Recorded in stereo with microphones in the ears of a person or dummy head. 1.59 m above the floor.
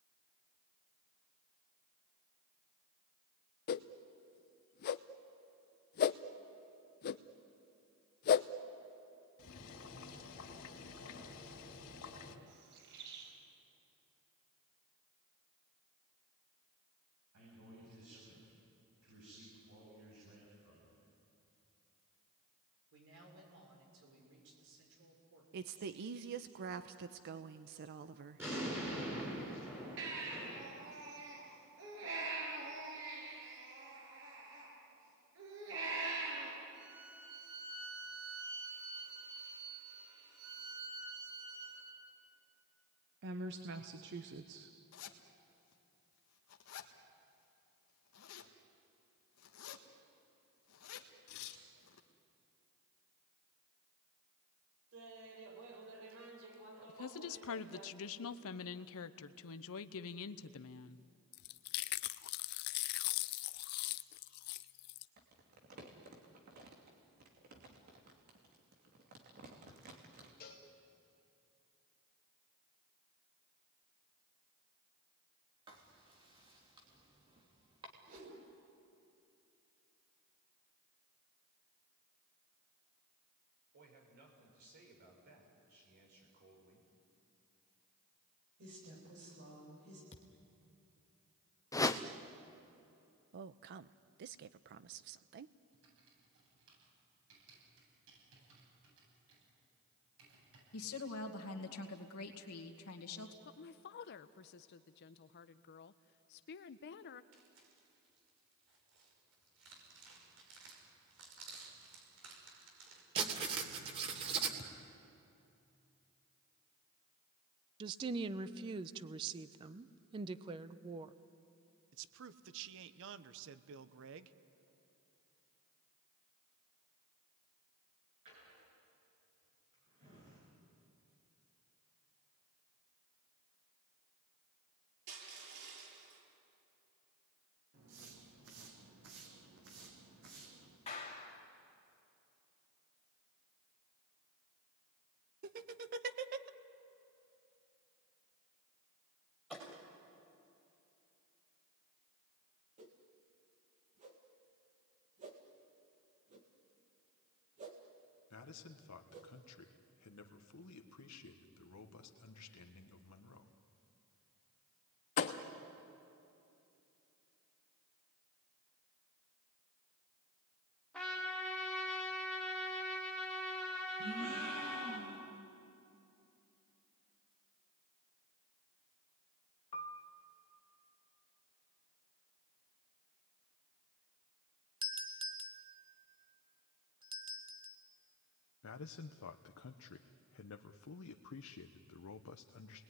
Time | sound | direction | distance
3.7 | a whoosh | 50° left (ahead or behind) | 0.7 m
9.4 | boiling | 75° left (ahead or behind) | 3.5 m
12.5 | a bird | 65° right (ahead or behind) | 6.5 m
17.3 | a man speaking | 70° right (ahead or behind) | 9.5 m
22.9 | a man speaking | 75° right (ahead or behind) | 6.5 m
25.5 | a woman speaking | 50° right (ahead or behind) | 0.8 m
28.4 | an explosion | 15° right (ahead or behind) | 9.5 m
30.0 | a baby crying | 80° right | 8.5 m
36.7 | a violin | 75° right (ahead or behind) | 9.5 m
43.2 | a woman speaking | 65° right (ahead or behind) | 1.2 m
44.9 | a zipper | 70° left (ahead or behind) | 1.6 m
51.3 | tearing paper | 65° left (ahead or behind) | 3 m
54.9 | laughter | 80° right | 5.5 m
56.9 | a woman speaking | 75° left (ahead or behind) | 0.8 m
61.3 | chewing | 50° left (ahead or behind) | 0.5 m
65.2 | crumpling | 50° right (ahead or behind) | 3 m
70.4 | a cowbell | 45° left (ahead or behind) | 2.5 m
75.7 | writing | 30° right (ahead or behind) | 3 m
78.0 | a whoosh | 50° right (ahead or behind) | 7 m
83.7 | a man speaking | 55° right (ahead or behind) | 6 m
88.6 | a woman speaking | 60° right (ahead or behind) | 7.5 m
90.1 | a thud | 25° left (ahead or behind) | 1.1 m
91.7 | a whoosh | 15° left (ahead or behind) | 0.7 m
93.3 | a woman speaking | 50° right (ahead or behind) | 0.7 m
95.7 | typing on a keyboard | 80° right | 9.5 m
100.7 | a woman speaking | 80° left | 2 m
103.5 | a woman speaking | 45° left (ahead or behind) | 0.7 m
107.3 | tearing paper | 75° right (ahead or behind) | 5.5 m
113.2 | writing | 35° right (ahead or behind) | 3 m
114.6 | a thud | 35° left (ahead or behind) | 1.5 m
117.8 | a woman speaking | 30° right (ahead or behind) | 0.9 m
121.9 | a man speaking | 75° right (ahead or behind) | 1.0 m
128.2 | a drawer | 40° right (ahead or behind) | 9.5 m
135.1 | crushing | 60° right (ahead or behind) | 9.5 m
137.7 | footsteps | 70° right (ahead or behind) | 5.5 m
140.9 | a clap | 35° left (ahead or behind) | 3 m
145.4 | laughter | 55° right (ahead or behind) | 1.2 m
149.5 | a thud | 5° right (ahead or behind) | 7 m
152.8 | a whoosh | 40° right (ahead or behind) | 2 m
158.3 | a man speaking | 90° left | 1.5 m
165.2 | a thud | 40° left (ahead or behind) | 1.1 m
170.9 | a trumpet | centre (ahead or behind) | 2.5 m
174.0 | a gasp | 55° right (ahead or behind) | 4.5 m
179.7 | a piano | 30° left (ahead or behind) | 1.3 m
184.8 | a doorbell | 30° right (ahead or behind) | 0.6 m
188.6 | a man speaking | 75° left (ahead or behind) | 0.8 m